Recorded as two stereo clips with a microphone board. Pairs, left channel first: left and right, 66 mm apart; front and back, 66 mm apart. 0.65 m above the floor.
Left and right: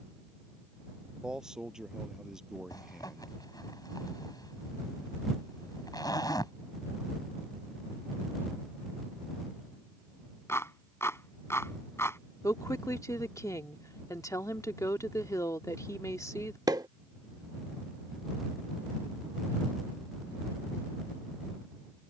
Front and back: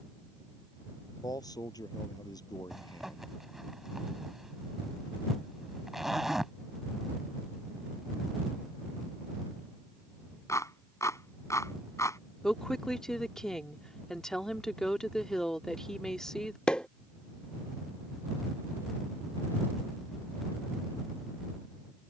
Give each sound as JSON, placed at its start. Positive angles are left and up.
{"t": 1.2, "sound": "a man speaking", "azimuth_deg": -10}
{"t": 2.7, "sound": "a zipper", "azimuth_deg": 95}
{"t": 10.5, "sound": "a clap", "azimuth_deg": 40}
{"t": 12.4, "sound": "a woman speaking", "azimuth_deg": 80}
{"t": 16.7, "sound": "a pop", "azimuth_deg": -75}